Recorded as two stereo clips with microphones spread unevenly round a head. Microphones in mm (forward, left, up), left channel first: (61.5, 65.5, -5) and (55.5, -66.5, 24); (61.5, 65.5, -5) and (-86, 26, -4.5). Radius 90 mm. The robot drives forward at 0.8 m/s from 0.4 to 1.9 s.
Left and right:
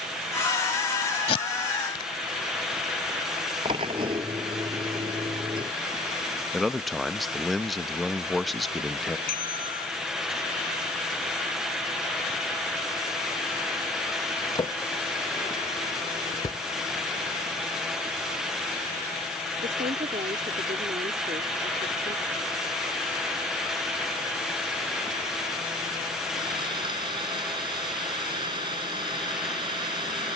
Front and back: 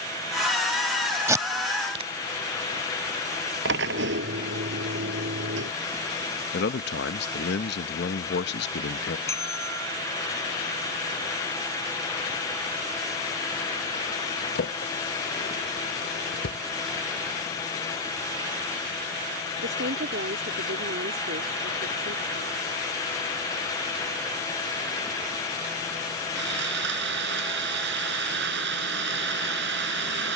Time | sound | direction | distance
1.3 | tape being pulled | 135° left | ?
3.6 | a drill | 155° right | ?
6.5 | a man speaking | straight ahead | ?
9.3 | a bell | 85° left | ?
14.6 | a drawer | 20° left | ?
19.6 | a woman speaking | 145° right | ?
26.4 | sawing | 160° right | ?